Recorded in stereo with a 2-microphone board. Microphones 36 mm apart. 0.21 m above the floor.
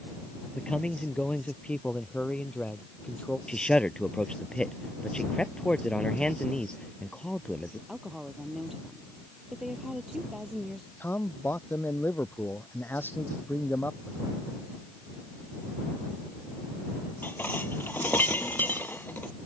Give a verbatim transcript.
The comings and goings of people in hurry and dread controlled. She shuddered to approach the pit, but she crept towards it on her hands and knees and called to him as if alcohol is unknown to them. But they have had it two thousand years. Tom bought them in Liverpool and asked him to bring them up with him.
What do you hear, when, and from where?
0.6 s a man speaking: 30° left (ahead or behind); by 3.4 s 40° left (ahead or behind)
3.5 s a man speaking: 25° left (ahead or behind)
7.9 s a woman speaking: 10° right (ahead or behind)
11.0 s a man speaking: 70° left (ahead or behind)
17.2 s dishes clattering: 75° left (ahead or behind)